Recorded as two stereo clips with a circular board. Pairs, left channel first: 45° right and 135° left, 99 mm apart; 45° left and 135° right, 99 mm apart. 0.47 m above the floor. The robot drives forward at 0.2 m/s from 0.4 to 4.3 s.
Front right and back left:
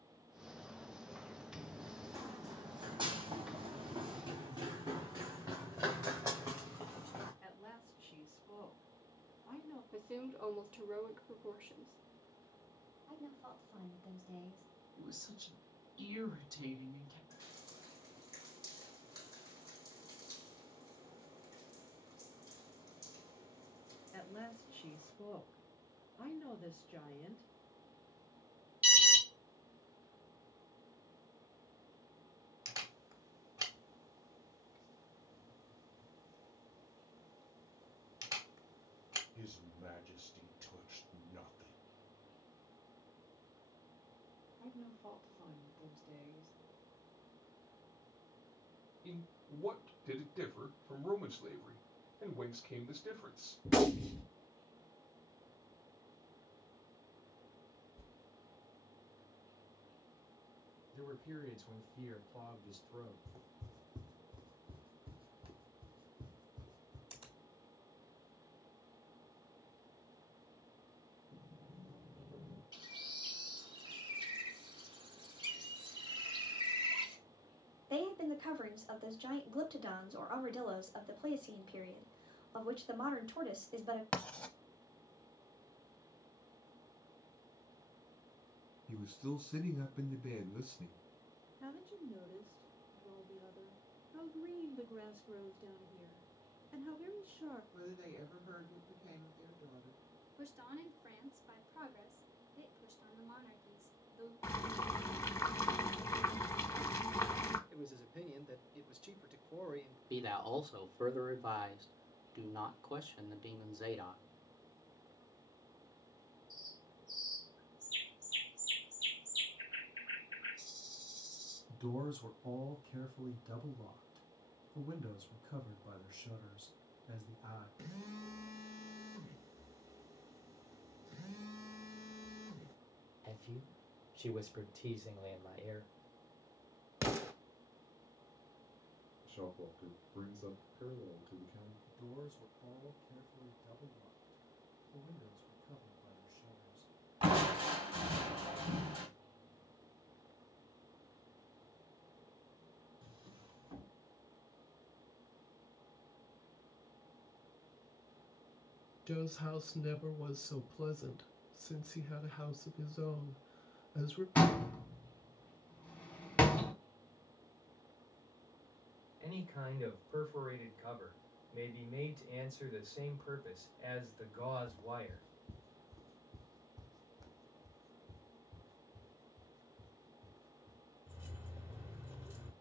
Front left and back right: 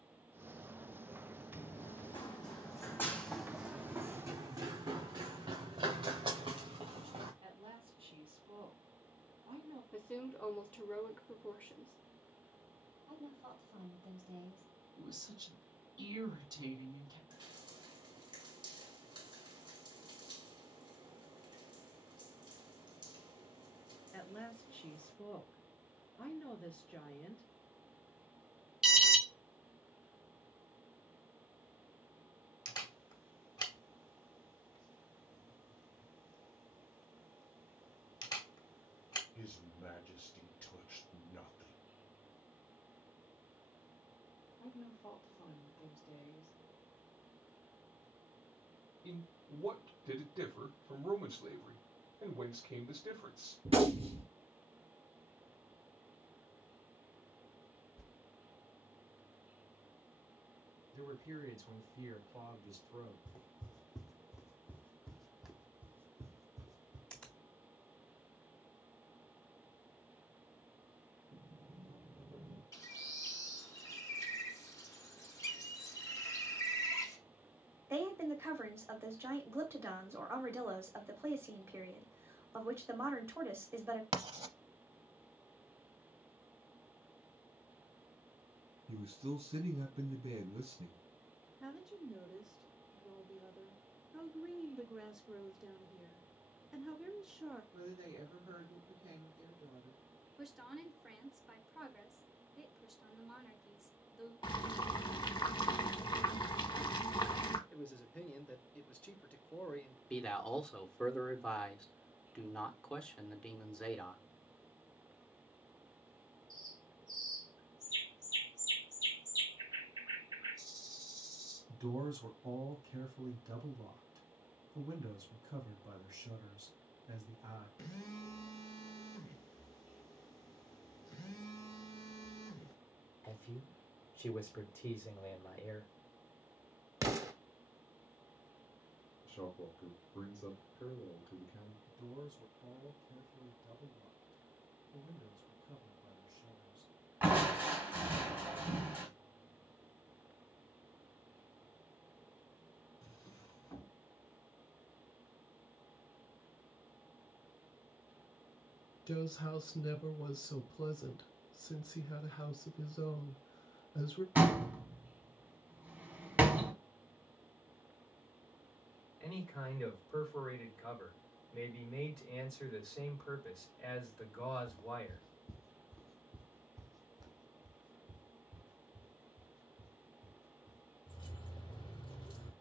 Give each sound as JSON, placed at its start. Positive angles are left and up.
{"t": 1.5, "sound": "running footsteps", "azimuth_deg": 65, "distance_m": 1.6}
{"t": 7.4, "sound": "a woman speaking", "azimuth_deg": -155, "distance_m": 3.0}
{"t": 9.9, "sound": "a woman speaking", "azimuth_deg": 85, "distance_m": 0.7}
{"t": 13.1, "sound": "a woman speaking", "azimuth_deg": -155, "distance_m": 3.0}
{"t": 15.0, "sound": "a woman speaking", "azimuth_deg": 180, "distance_m": 3.5}
{"t": 17.3, "sound": "dripping", "azimuth_deg": -175, "distance_m": 4.0}
{"t": 24.1, "sound": "a woman speaking", "azimuth_deg": -5, "distance_m": 1.1}
{"t": 28.8, "sound": "an alarm", "azimuth_deg": 155, "distance_m": 1.6}
{"t": 32.6, "sound": "a camera shutter", "azimuth_deg": 90, "distance_m": 1.3}
{"t": 39.4, "sound": "a man speaking", "azimuth_deg": 100, "distance_m": 1.2}
{"t": 44.6, "sound": "a woman speaking", "azimuth_deg": 75, "distance_m": 1.2}
{"t": 49.0, "sound": "a man speaking", "azimuth_deg": -170, "distance_m": 2.5}
{"t": 53.6, "sound": "a gunshot", "azimuth_deg": -140, "distance_m": 3.0}
{"t": 58.0, "sound": "a whoosh", "azimuth_deg": 130, "distance_m": 0.6}
{"t": 60.9, "sound": "a man speaking", "azimuth_deg": 175, "distance_m": 3.0}
{"t": 63.2, "sound": "footsteps", "azimuth_deg": 80, "distance_m": 1.5}
{"t": 67.1, "sound": "a finger snap", "azimuth_deg": 120, "distance_m": 2.0}
{"t": 71.3, "sound": "a sliding door", "azimuth_deg": -165, "distance_m": 3.0}
{"t": 72.7, "sound": "a bird", "azimuth_deg": 100, "distance_m": 0.9}
{"t": 77.9, "sound": "a woman speaking", "azimuth_deg": 165, "distance_m": 1.7}
{"t": 84.1, "sound": "writing", "azimuth_deg": -125, "distance_m": 0.7}
{"t": 88.9, "sound": "a man speaking", "azimuth_deg": -145, "distance_m": 3.5}
{"t": 91.6, "sound": "a woman speaking", "azimuth_deg": 155, "distance_m": 0.7}
{"t": 97.7, "sound": "a woman speaking", "azimuth_deg": 175, "distance_m": 3.0}
{"t": 100.4, "sound": "a woman speaking", "azimuth_deg": 135, "distance_m": 1.1}
{"t": 104.4, "sound": "boiling", "azimuth_deg": 15, "distance_m": 0.6}
{"t": 107.7, "sound": "a man speaking", "azimuth_deg": 75, "distance_m": 0.7}
{"t": 110.1, "sound": "a man speaking", "azimuth_deg": 120, "distance_m": 0.9}
{"t": 116.5, "sound": "a bird", "azimuth_deg": 180, "distance_m": 3.0}
{"t": 121.7, "sound": "a man speaking", "azimuth_deg": 175, "distance_m": 3.0}
{"t": 127.8, "sound": "a phone buzzing", "azimuth_deg": 85, "distance_m": 0.8}
{"t": 133.2, "sound": "a man speaking", "azimuth_deg": 100, "distance_m": 1.7}
{"t": 137.0, "sound": "an explosion", "azimuth_deg": -175, "distance_m": 0.7}
{"t": 139.2, "sound": "a man speaking", "azimuth_deg": 105, "distance_m": 1.7}
{"t": 141.9, "sound": "a man speaking", "azimuth_deg": -175, "distance_m": 3.0}
{"t": 147.2, "sound": "crushing", "azimuth_deg": 155, "distance_m": 2.5}
{"t": 153.0, "sound": "a drawer", "azimuth_deg": 100, "distance_m": 1.6}
{"t": 159.1, "sound": "a woman speaking", "azimuth_deg": 30, "distance_m": 1.3}
{"t": 164.3, "sound": "a door slam", "azimuth_deg": -90, "distance_m": 0.8}
{"t": 169.2, "sound": "a man speaking", "azimuth_deg": 120, "distance_m": 2.0}
{"t": 174.7, "sound": "footsteps", "azimuth_deg": 50, "distance_m": 0.9}
{"t": 181.1, "sound": "keys jangling", "azimuth_deg": 75, "distance_m": 1.1}